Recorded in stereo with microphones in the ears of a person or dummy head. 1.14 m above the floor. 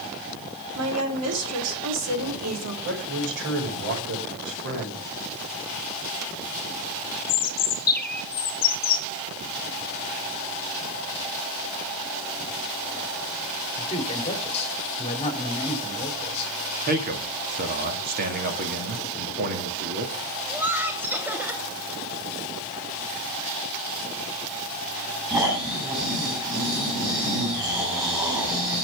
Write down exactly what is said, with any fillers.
My young mistress will sit and easel. Let Lou's turn and walk up to his friend. The Duke and Duchess, who had not known anything about this. Take him, said I, standing up again and pointing to Judith. What?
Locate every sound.
0.8 s a woman speaking: 75° right (ahead or behind), 4 m
2.8 s a man speaking: 55° right (ahead or behind), 6 m
7.3 s a bird: 50° left (ahead or behind), 0.7 m
13.8 s a man speaking: 30° left (ahead or behind), 3 m
16.9 s a man speaking: 45° right (ahead or behind), 1.9 m
20.5 s laughter: 10° right (ahead or behind), 2 m
25.3 s snoring: 15° right (ahead or behind), 8 m